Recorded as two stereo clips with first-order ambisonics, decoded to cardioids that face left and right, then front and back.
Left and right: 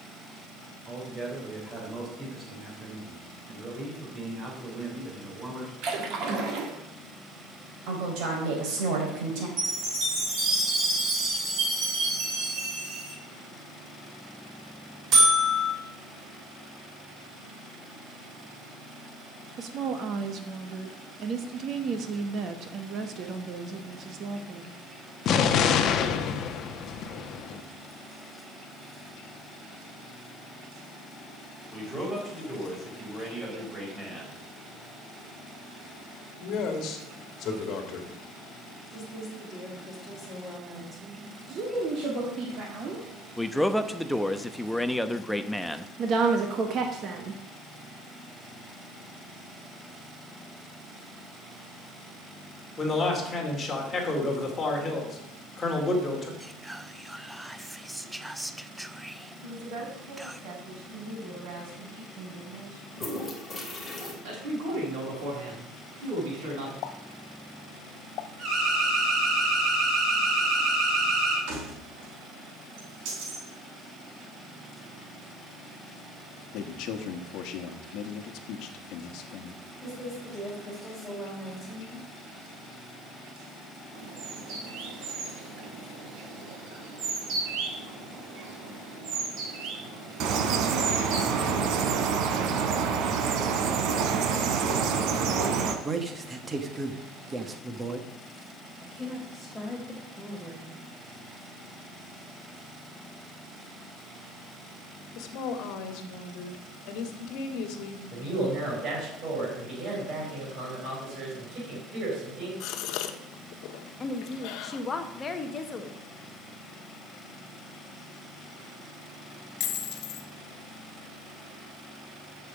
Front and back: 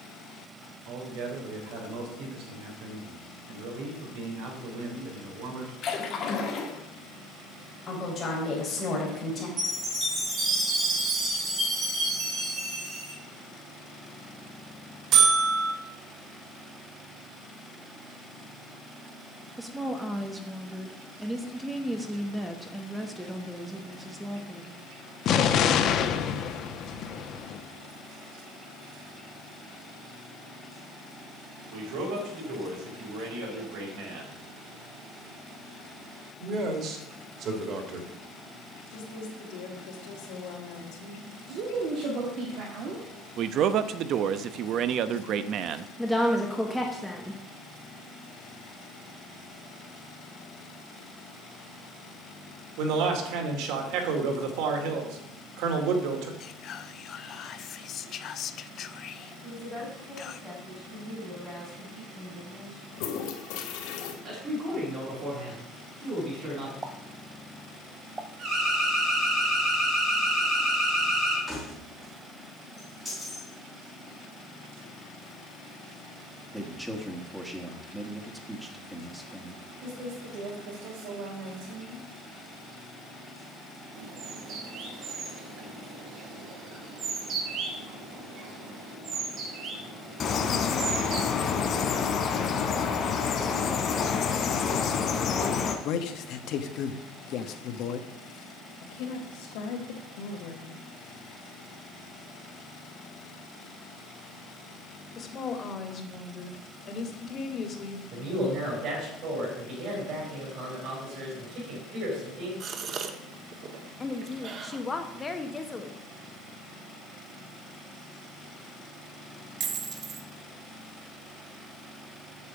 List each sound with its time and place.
0.9 s a man speaking: 160° right, 3.5 m
5.8 s a splash: 55° right, 2 m
7.9 s a woman speaking: 65° right, 4.5 m
9.6 s a chime: 120° right, 5.5 m
15.1 s a buzzer: 135° right, 6.5 m
19.6 s a woman speaking: 105° right, 1.1 m
25.2 s an explosion: 45° left, 0.9 m
31.7 s a man speaking: 170° right, 4.5 m
36.4 s a man speaking: 135° left, 2 m
38.9 s a woman speaking: straight ahead, 3.5 m
41.5 s a woman speaking: 145° right, 2 m
43.4 s a man speaking: 175° left, 0.6 m
46.0 s a woman speaking: 90° right, 1.0 m
52.8 s a man speaking: 165° left, 2.5 m
56.4 s whispering: 5° right, 0.5 m
59.4 s a woman speaking: 90° right, 5 m
62.9 s a toilet flushing: 10° left, 2 m
64.2 s a man speaking: 120° right, 5 m
66.8 s a pop: 105° left, 0.9 m
68.4 s an alarm: 135° right, 6 m
71.5 s keys jangling: 90° right, 4.5 m
76.5 s a man speaking: 100° left, 1.3 m
79.8 s a woman speaking: 170° left, 3.5 m
84.0 s a bird: 130° right, 2.0 m
90.2 s a bird: 60° right, 1.3 m
95.8 s a man speaking: 20° right, 1.2 m
98.8 s a woman speaking: straight ahead, 3 m
105.2 s a woman speaking: 60° left, 1.6 m
108.1 s a man speaking: 135° right, 6.5 m
112.6 s a gasp: 125° left, 1.0 m
114.0 s a woman speaking: 55° left, 1.0 m
119.6 s a dropped coin: 130° left, 1.3 m